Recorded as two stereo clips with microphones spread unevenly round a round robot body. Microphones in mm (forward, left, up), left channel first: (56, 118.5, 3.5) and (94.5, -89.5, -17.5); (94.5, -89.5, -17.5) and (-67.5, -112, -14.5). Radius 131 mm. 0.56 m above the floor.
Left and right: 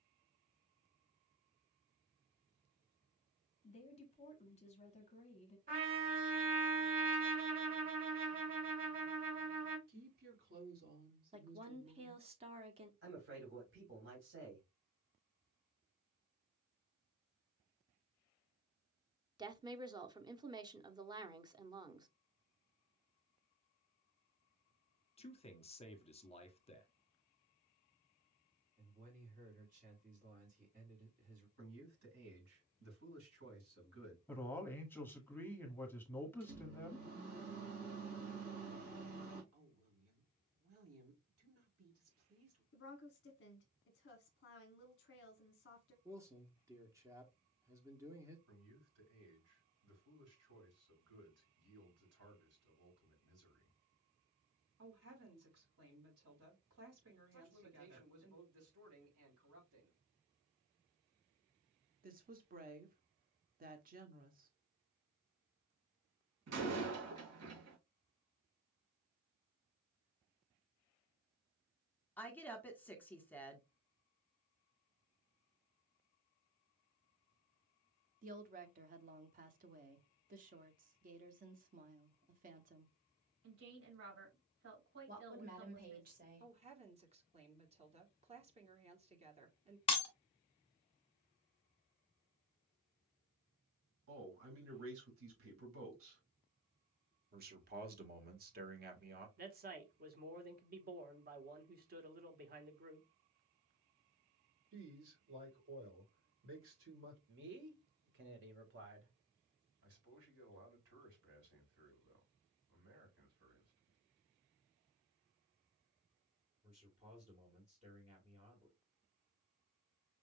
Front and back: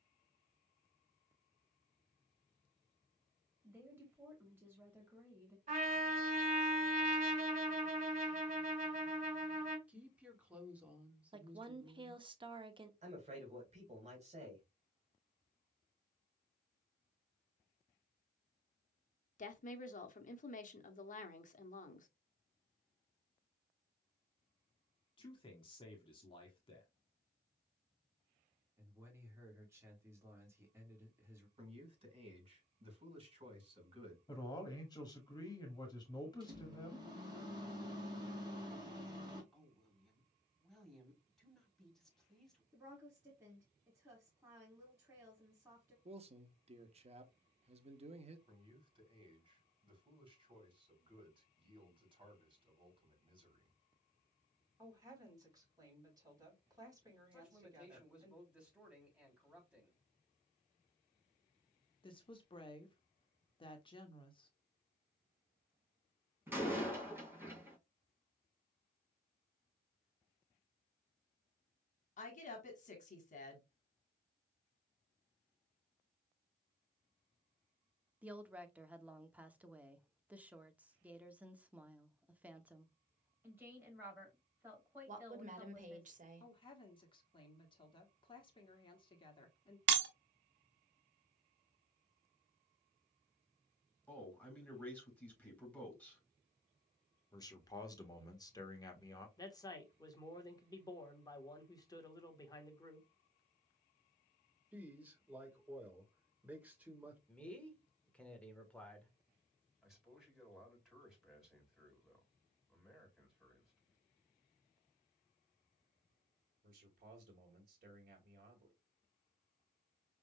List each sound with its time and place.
3.6 s a woman speaking: 120° left, 1.1 m
5.7 s a trumpet: 135° right, 2.5 m
9.9 s a woman speaking: 90° right, 1.7 m
11.3 s a woman speaking: 125° right, 0.9 m
13.0 s a man speaking: 125° right, 2.5 m
19.4 s a woman speaking: 15° right, 1.0 m
25.2 s a man speaking: 50° left, 1.0 m
28.8 s a man speaking: 105° right, 1.6 m
31.6 s a man speaking: 115° right, 4 m
34.3 s a man speaking: 20° left, 1.3 m
36.4 s a microwave: 110° right, 3 m
39.5 s a woman speaking: 80° right, 3 m
42.7 s a woman speaking: 115° left, 0.9 m
46.0 s a man speaking: 145° right, 0.9 m
48.5 s a man speaking: 115° right, 4 m
54.8 s a woman speaking: 105° right, 4 m
57.3 s a man speaking: 90° right, 3.5 m
62.0 s a woman speaking: 45° right, 1.0 m
66.5 s a door slam: 95° right, 3 m
72.2 s a woman speaking: 15° left, 1.3 m
78.2 s a woman speaking: 95° right, 0.9 m
83.4 s a woman speaking: 95° right, 3 m
85.1 s a woman speaking: 135° right, 1.7 m
86.4 s a woman speaking: 40° right, 1.4 m
89.9 s breaking glass: 170° left, 1.0 m
94.1 s a man speaking: 75° right, 3.5 m
97.3 s a man speaking: 55° right, 1.5 m
99.4 s a man speaking: 55° right, 1.5 m
104.7 s a man speaking: 90° right, 2.5 m
107.3 s a man speaking: 75° right, 1.7 m
109.8 s a man speaking: 85° right, 4.5 m
116.6 s a man speaking: 145° right, 1.5 m